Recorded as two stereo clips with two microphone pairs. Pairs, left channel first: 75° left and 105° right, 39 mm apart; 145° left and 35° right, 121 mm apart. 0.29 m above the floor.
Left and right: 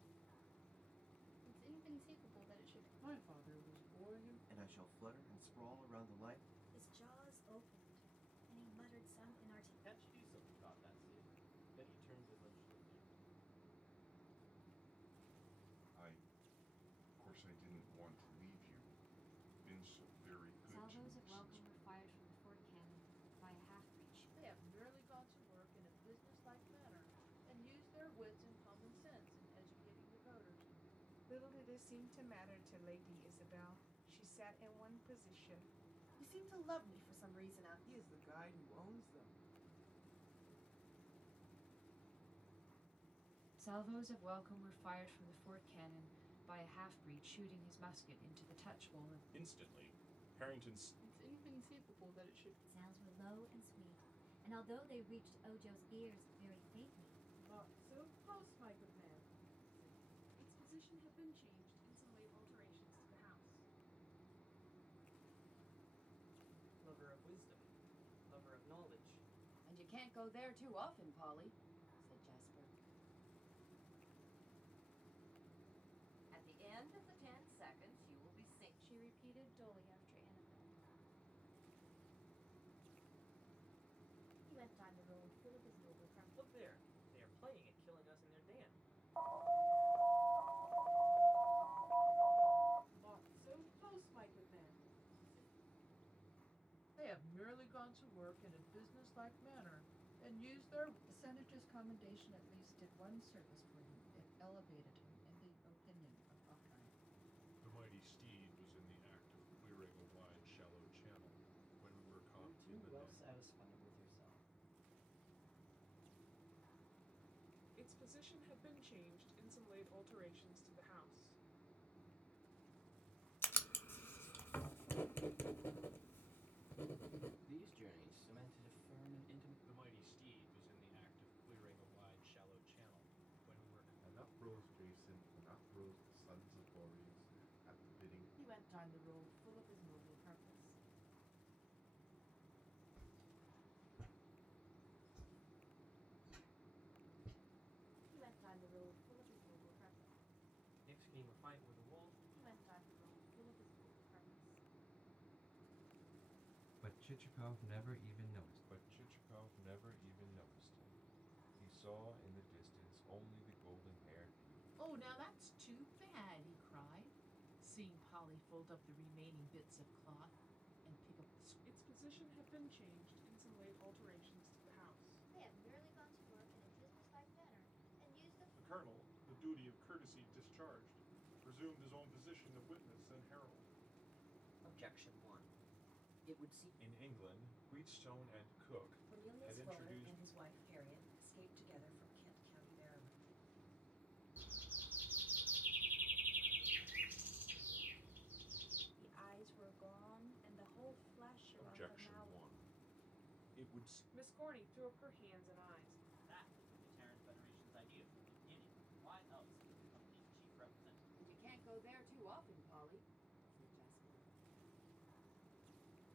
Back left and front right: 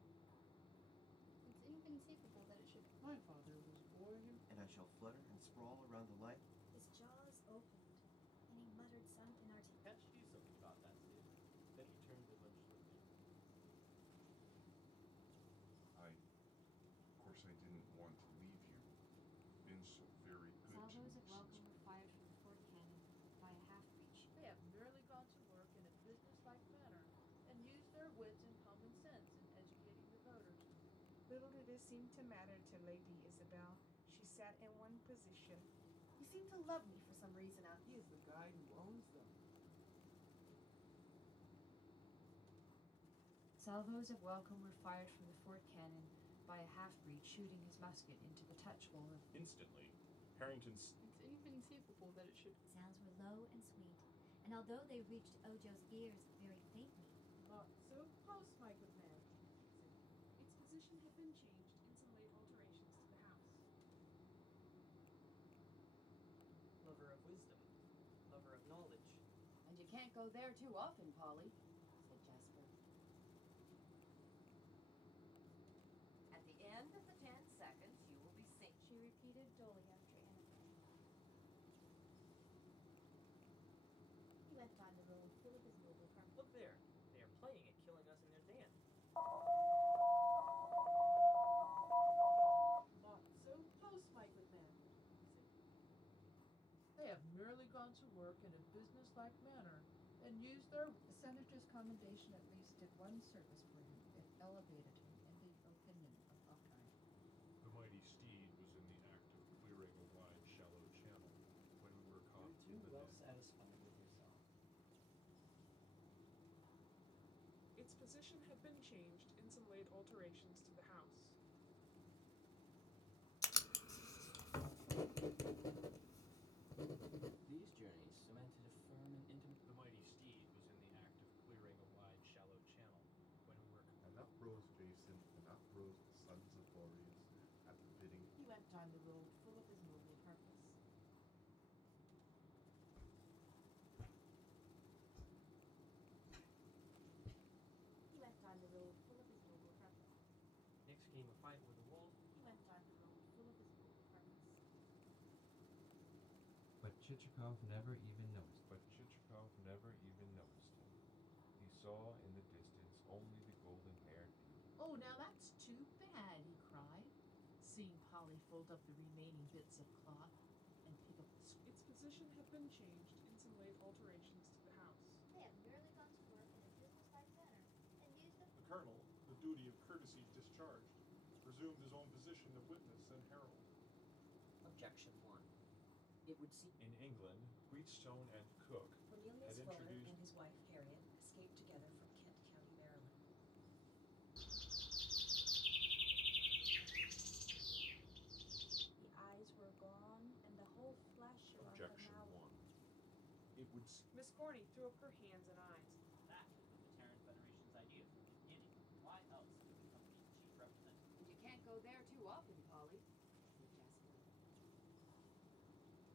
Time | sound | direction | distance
1.4 | a woman speaking | 65° right | 1.2 m
3.0 | a woman speaking | 85° right | 1.9 m
4.5 | a man speaking | 115° right | 1.6 m
6.7 | a woman speaking | 135° left | 1.2 m
9.8 | a man speaking | 60° left | 1.3 m
15.9 | a man speaking | 85° right | 1.5 m
20.7 | a woman speaking | straight ahead | 1.9 m
24.4 | a woman speaking | 100° right | 1.0 m
31.3 | a woman speaking | 50° right | 1.1 m
36.2 | a woman speaking | 175° right | 1.2 m
37.9 | a woman speaking | 30° right | 1.2 m
43.6 | a woman speaking | 165° right | 1.4 m
49.3 | a man speaking | 170° right | 0.9 m
51.0 | a woman speaking | 115° right | 0.9 m
52.7 | a woman speaking | 120° right | 1.9 m
57.4 | a woman speaking | 105° right | 2 m
60.4 | a woman speaking | 85° right | 1.9 m
66.8 | a man speaking | 105° right | 1.3 m
69.7 | a woman speaking | 10° left | 1.3 m
76.3 | a woman speaking | 105° right | 2.5 m
78.8 | a woman speaking | 150° left | 0.9 m
84.5 | a woman speaking | 65° right | 1.1 m
86.4 | a man speaking | 120° right | 1.0 m
89.2 | an alarm | 165° right | 0.7 m
92.9 | a woman speaking | 70° right | 2.5 m
97.0 | a woman speaking | 125° left | 1.2 m
101.1 | a woman speaking | 175° right | 1.5 m
107.6 | a man speaking | straight ahead | 1.2 m
112.4 | a man speaking | 105° right | 2 m
117.8 | a woman speaking | 130° right | 1.0 m
123.4 | writing | 85° left | 0.6 m
127.5 | a man speaking | 80° right | 2 m
129.7 | a man speaking | 80° right | 1.2 m
134.0 | a man speaking | 115° right | 1.3 m
138.4 | a woman speaking | 65° right | 1.8 m
143.0 | a whoosh | 95° right | 1.2 m
148.1 | a woman speaking | 100° right | 1.9 m
150.8 | a man speaking | 90° right | 2.5 m
152.3 | a woman speaking | 50° right | 1.6 m
156.8 | a man speaking | 120° left | 1.3 m
158.7 | a man speaking | 150° right | 1.1 m
164.8 | a woman speaking | straight behind | 1.2 m
171.7 | a woman speaking | 50° right | 1.9 m
175.3 | a woman speaking | 5° left | 1.9 m
178.6 | a man speaking | 55° right | 1.7 m
184.6 | a man speaking | 75° right | 2 m
186.8 | a man speaking | 105° right | 1.5 m
189.1 | a woman speaking | 70° right | 2.5 m
194.4 | a bird | 130° right | 0.7 m
199.0 | a woman speaking | 130° left | 1.0 m
201.6 | a man speaking | 10° left | 1.2 m
204.1 | a woman speaking | 130° right | 1.2 m
206.3 | a man speaking | 80° right | 1.6 m
211.2 | a woman speaking | 125° right | 2 m